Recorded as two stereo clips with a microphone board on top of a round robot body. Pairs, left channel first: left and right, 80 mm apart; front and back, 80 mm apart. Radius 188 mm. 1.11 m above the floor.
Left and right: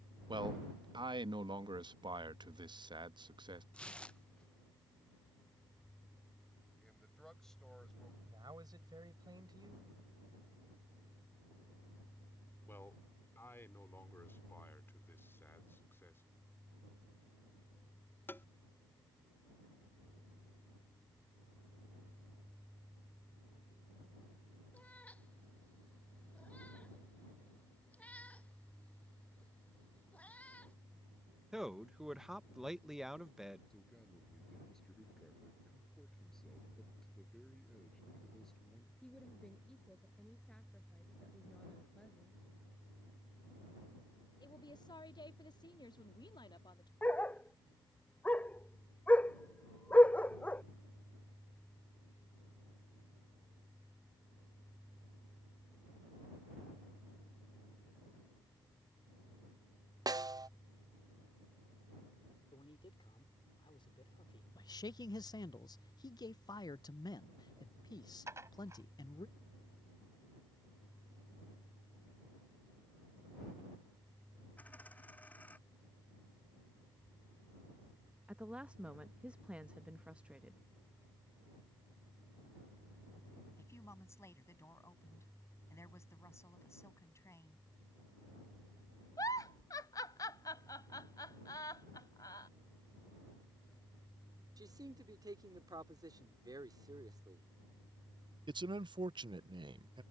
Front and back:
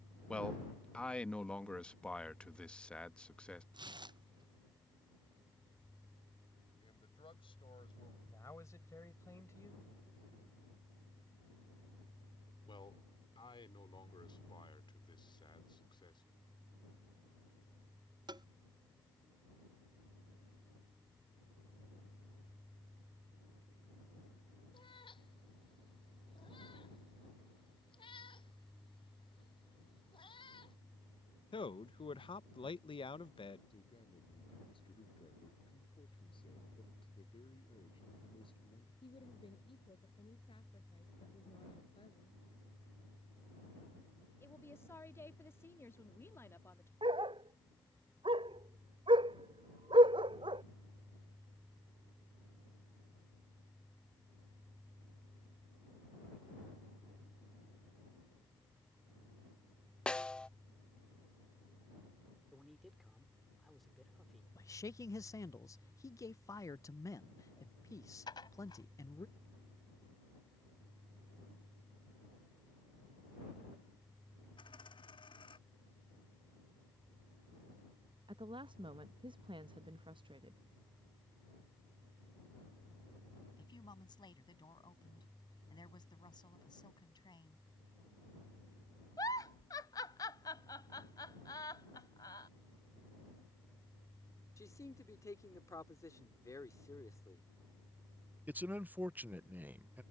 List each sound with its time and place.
0.3 s a man speaking: 75° right
3.7 s tearing paper: 165° left
6.8 s a man speaking: 5° left
8.2 s a man speaking: 55° right
12.7 s a man speaking: 25° left
18.3 s tapping: 155° left
24.7 s a cat meowing: 15° left
31.5 s a man speaking: 5° right
33.7 s a man speaking: 5° left
39.0 s a woman speaking: 10° left
44.4 s a woman speaking: 60° left
47.0 s a dog barking: 160° left
60.1 s a snare drum: 75° right
62.5 s a man speaking: 90° left
64.5 s a man speaking: 55° left
68.3 s dishes clattering: 35° right
74.6 s a dropped coin: 20° left
78.3 s a woman speaking: 165° right
83.6 s a woman speaking: 35° left
89.2 s a giggle: 45° left
94.6 s a man speaking: 50° right
98.5 s a man speaking: 110° right